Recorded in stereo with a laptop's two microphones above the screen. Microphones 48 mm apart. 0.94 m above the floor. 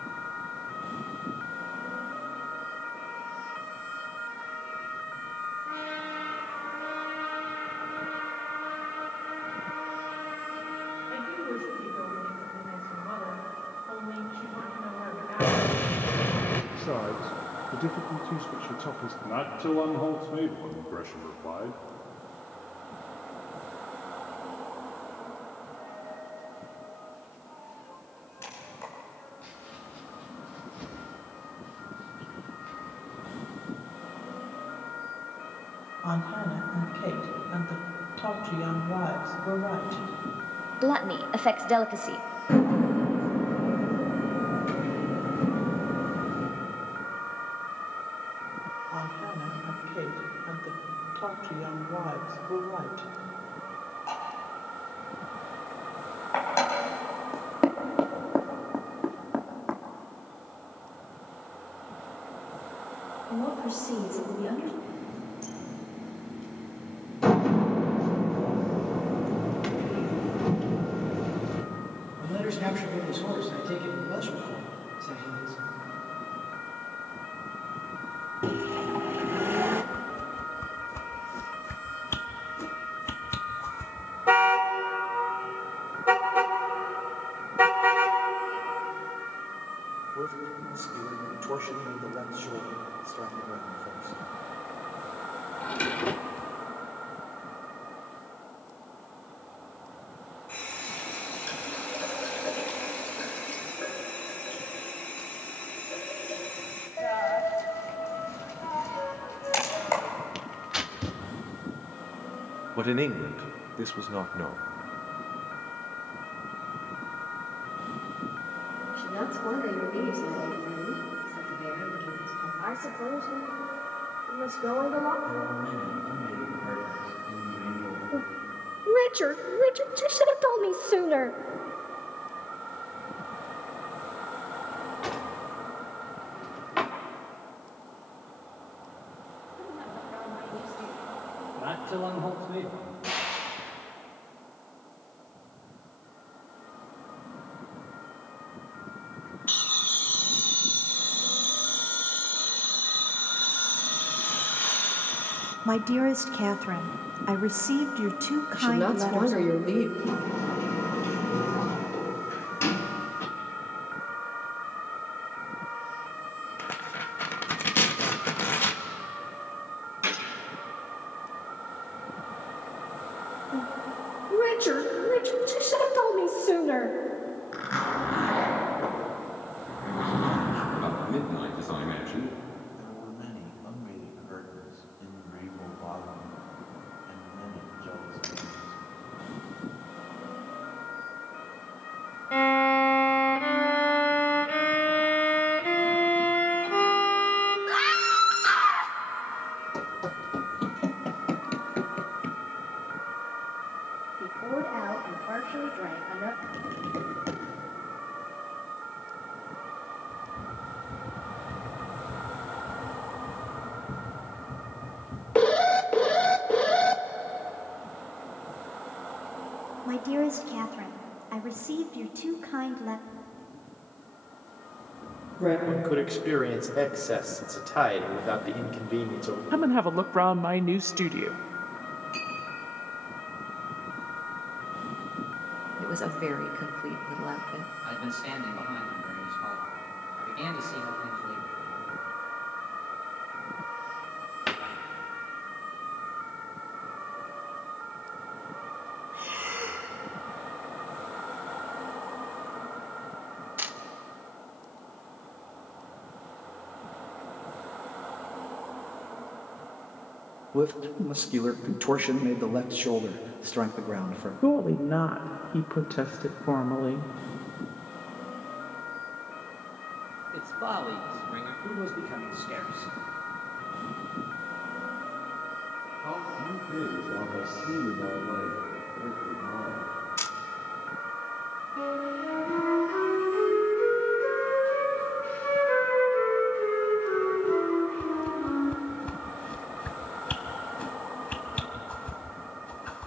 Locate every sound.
5.6 s a trumpet: 65° left (ahead or behind), 9 m
11.1 s a woman speaking: 45° left (ahead or behind), 3.5 m
15.4 s an explosion: 50° left (ahead or behind), 1.0 m
16.7 s a man speaking: 30° left (ahead or behind), 1.0 m
19.2 s a man speaking: 80° left, 1.6 m
25.7 s a dropped coin: 65° left (ahead or behind), 6 m
29.4 s chopping: 35° left (ahead or behind), 9 m
36.0 s a woman speaking: 75° left (ahead or behind), 4 m
40.8 s a woman speaking: 20° right (ahead or behind), 0.8 m
42.5 s a door slam: 65° left (ahead or behind), 7.5 m
48.9 s a woman speaking: 80° right, 3 m
54.1 s cutlery clinking: 75° left (ahead or behind), 4.5 m
57.3 s knocking: 5° right (ahead or behind), 1.3 m
63.3 s a woman speaking: 55° left (ahead or behind), 4.5 m
64.8 s a running tap: 15° left (ahead or behind), 5.5 m
67.2 s a door slam: 10° left (ahead or behind), 2.0 m
72.2 s a man speaking: centre (ahead or behind), 6 m
78.4 s a microwave: 50° right (ahead or behind), 0.8 m
79.9 s a whoosh: 70° left (ahead or behind), 0.8 m
84.3 s a car horn: 40° right (ahead or behind), 2.5 m
90.2 s a man speaking: 75° right (ahead or behind), 3.5 m
95.6 s a drawer: 30° left (ahead or behind), 1.1 m
100.5 s a running tap: 45° left (ahead or behind), 5.5 m
107.0 s a dropped coin: 75° left (ahead or behind), 2.5 m
110.3 s tearing paper: 10° right (ahead or behind), 1.4 m
112.8 s a man speaking: 55° right (ahead or behind), 0.8 m
118.9 s a woman speaking: 50° left (ahead or behind), 7.5 m
122.6 s a woman speaking: 85° right, 2.5 m
125.2 s a man speaking: 25° left (ahead or behind), 8.5 m
128.1 s a woman speaking: 30° right (ahead or behind), 0.8 m
134.7 s a drawer: centre (ahead or behind), 1.2 m
139.6 s a woman speaking: 15° right (ahead or behind), 3 m
141.6 s a man speaking: 70° right (ahead or behind), 2 m
143.0 s a gunshot: 20° left (ahead or behind), 8 m
149.5 s laughter: 45° left (ahead or behind), 0.7 m
155.7 s a woman speaking: 55° right (ahead or behind), 0.8 m
158.5 s a woman speaking: 10° left (ahead or behind), 1.6 m
160.0 s a sliding door: 65° left (ahead or behind), 1.3 m
166.6 s tearing paper: 50° left (ahead or behind), 0.8 m
170.0 s a gunshot: 65° right (ahead or behind), 2.5 m
173.5 s a woman speaking: 45° left (ahead or behind), 1.8 m
177.5 s a zipper: 65° left (ahead or behind), 7 m
180.7 s a man speaking: 85° left, 7.5 m
182.8 s a man speaking: 85° left, 4.5 m
188.2 s a finger snap: 35° left (ahead or behind), 5 m
192.3 s a violin: 35° left (ahead or behind), 1.1 m
197.7 s a scream: 20° left (ahead or behind), 2.0 m
199.7 s running footsteps: centre (ahead or behind), 3 m; by 202.4 s 25° left (ahead or behind), 1.4 m
204.2 s a woman speaking: 65° right (ahead or behind), 1.7 m
206.4 s tapping: 70° right (ahead or behind), 2.5 m
210.1 s running footsteps: 5° right (ahead or behind), 6.5 m; by 215.2 s 50° right (ahead or behind), 4 m
215.3 s an alarm: 25° left (ahead or behind), 0.8 m
219.8 s a woman speaking: 55° right (ahead or behind), 1.6 m
223.1 s writing: 35° left (ahead or behind), 7.5 m
225.7 s a man speaking: 10° left (ahead or behind), 2.5 m
229.5 s a woman speaking: 65° right (ahead or behind), 0.6 m
232.1 s a clink: 90° left, 4 m
235.8 s a woman speaking: 25° right (ahead or behind), 1.0 m
237.8 s a man speaking: 5° left (ahead or behind), 4 m
244.5 s a cupboard door: centre (ahead or behind), 1.3 m
249.1 s breathing: 45° right (ahead or behind), 2.5 m
253.6 s a camera shutter: 45° right (ahead or behind), 0.8 m
260.5 s a man speaking: 35° right (ahead or behind), 1.3 m
264.4 s a woman speaking: 40° left (ahead or behind), 0.7 m
270.3 s a man speaking: 60° right (ahead or behind), 1.4 m
271.6 s a man speaking: 40° right (ahead or behind), 2 m
276.0 s a man speaking: 10° right (ahead or behind), 4.5 m
280.2 s a camera shutter: 60° left (ahead or behind), 0.6 m
281.8 s a flute: 50° left (ahead or behind), 7.5 m
288.0 s a whoosh: 25° left (ahead or behind), 1.0 m